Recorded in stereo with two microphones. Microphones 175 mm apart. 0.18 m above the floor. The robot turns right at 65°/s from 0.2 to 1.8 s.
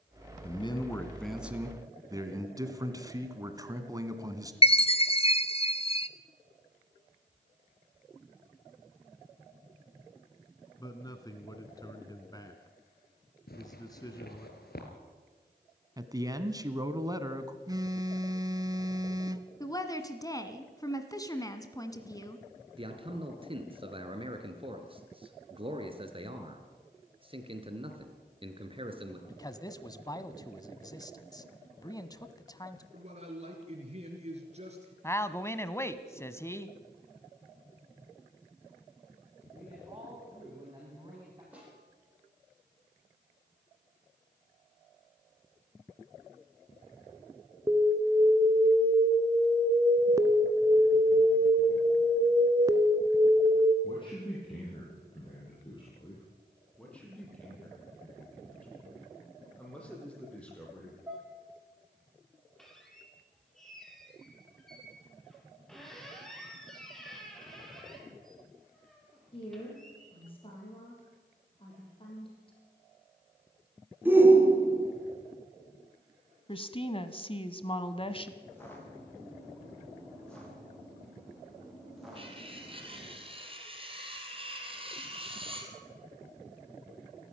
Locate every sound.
0.4 s a man speaking: 125° left, 2 m; by 4.5 s 150° right, 2 m
4.6 s a chime: 35° left (ahead or behind), 0.9 m
10.8 s a man speaking: 20° left (ahead or behind), 1.7 m
13.5 s a zipper: 60° left (ahead or behind), 3 m
16.0 s a man speaking: 20° right (ahead or behind), 1.5 m
17.7 s a phone buzzing: 20° right (ahead or behind), 0.8 m
19.6 s a woman speaking: 20° left (ahead or behind), 1.6 m
22.8 s a man speaking: 30° right (ahead or behind), 3 m
29.3 s a man speaking: 20° left (ahead or behind), 1.0 m
32.9 s a man speaking: 40° right (ahead or behind), 3 m
35.0 s a man speaking: 15° left (ahead or behind), 1.0 m
39.5 s a man speaking: 20° right (ahead or behind), 9.5 m
41.5 s a snare drum: 5° right (ahead or behind), 8.5 m
47.7 s an alarm: 20° right (ahead or behind), 1.5 m
53.8 s a man speaking: 30° left (ahead or behind), 5.5 m
56.8 s a man speaking: 5° left (ahead or behind), 6.5 m
61.1 s dishes clattering: 15° right (ahead or behind), 9.5 m
62.6 s a squeak: 5° left (ahead or behind), 4 m
69.3 s a woman speaking: 30° left (ahead or behind), 8.5 m
74.0 s a shout: 10° right (ahead or behind), 3 m
76.5 s a woman speaking: 30° left (ahead or behind), 1.3 m
78.4 s footsteps: 15° left (ahead or behind), 8.5 m; by 83.2 s 5° right (ahead or behind), 10.5 m
82.2 s cutlery clinking: 30° right (ahead or behind), 3 m